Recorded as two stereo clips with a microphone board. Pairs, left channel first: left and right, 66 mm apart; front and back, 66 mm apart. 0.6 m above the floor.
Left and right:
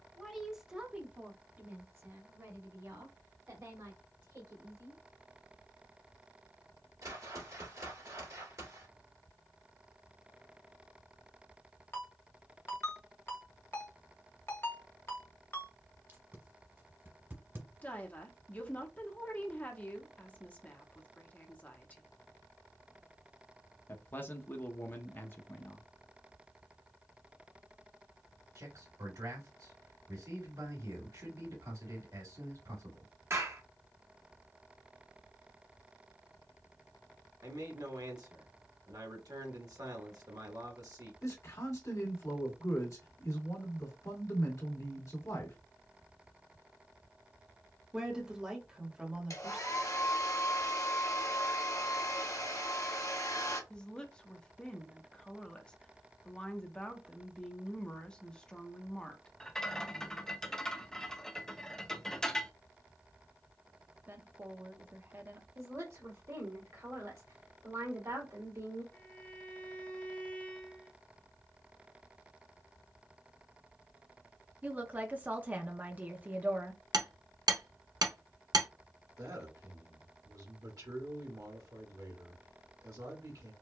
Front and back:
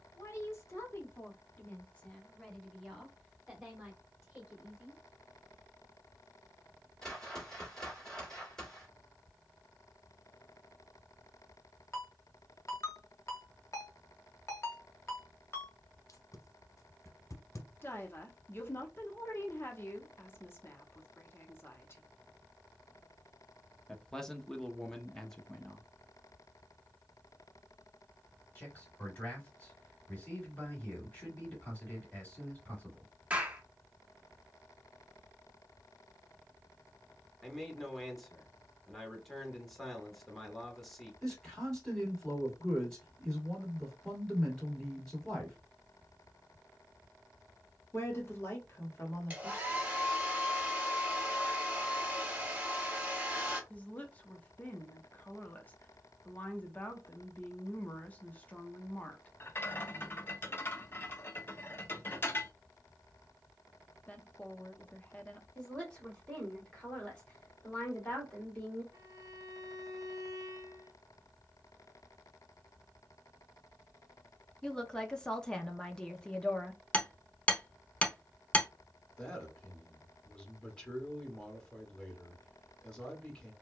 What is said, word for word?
What are you stopping for? Demanded Sam, ready to be off, that they might take it easy. Diva, you've not been hoarding, have you? Asked Miss Mapp with great anxiety. That pleasant little woman answered my knock. Checks for drafts received by you should be deposited as soon as possible. I made no answer, and I returned in silence to my lava seat. This constant inflow of goods is one of the fundamental needs of life. Where did the light come from on the first? His lips were thin and colorless, the lines about them being numerous and strongly marked. Bent forward with her head and his lips were thin and colorless, the lines about them being... You look like a sultana, my dear Theodora. That opinion was materially modified later as I became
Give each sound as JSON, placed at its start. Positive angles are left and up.
{"t": 0.1, "sound": "a woman speaking", "azimuth_deg": 5, "distance_m": 1.3}
{"t": 7.0, "sound": "a whoosh", "azimuth_deg": -80, "distance_m": 2.0}
{"t": 11.9, "sound": "a ringtone", "azimuth_deg": 40, "distance_m": 1.2}
{"t": 16.1, "sound": "tape being pulled", "azimuth_deg": -35, "distance_m": 1.1}
{"t": 17.8, "sound": "a woman speaking", "azimuth_deg": 35, "distance_m": 0.9}
{"t": 23.9, "sound": "a man speaking", "azimuth_deg": 80, "distance_m": 0.7}
{"t": 28.6, "sound": "a man speaking", "azimuth_deg": -65, "distance_m": 2.5}
{"t": 33.3, "sound": "a clap", "azimuth_deg": -115, "distance_m": 0.9}
{"t": 37.4, "sound": "a man speaking", "azimuth_deg": -90, "distance_m": 1.3}
{"t": 41.2, "sound": "a man speaking", "azimuth_deg": 80, "distance_m": 2.0}
{"t": 47.9, "sound": "a woman speaking", "azimuth_deg": -15, "distance_m": 1.3}
{"t": 49.3, "sound": "a hair dryer", "azimuth_deg": 115, "distance_m": 1.8}
{"t": 53.7, "sound": "a woman speaking", "azimuth_deg": 35, "distance_m": 0.8}
{"t": 59.4, "sound": "a rattle", "azimuth_deg": 20, "distance_m": 0.5}
{"t": 64.1, "sound": "a woman speaking", "azimuth_deg": -55, "distance_m": 0.7}
{"t": 65.5, "sound": "a woman speaking", "azimuth_deg": -75, "distance_m": 2.0}
{"t": 68.9, "sound": "a violin", "azimuth_deg": 155, "distance_m": 0.8}
{"t": 74.6, "sound": "a woman speaking", "azimuth_deg": -65, "distance_m": 0.6}
{"t": 76.9, "sound": "hammering", "azimuth_deg": -70, "distance_m": 0.7}
{"t": 79.2, "sound": "a man speaking", "azimuth_deg": -75, "distance_m": 1.5}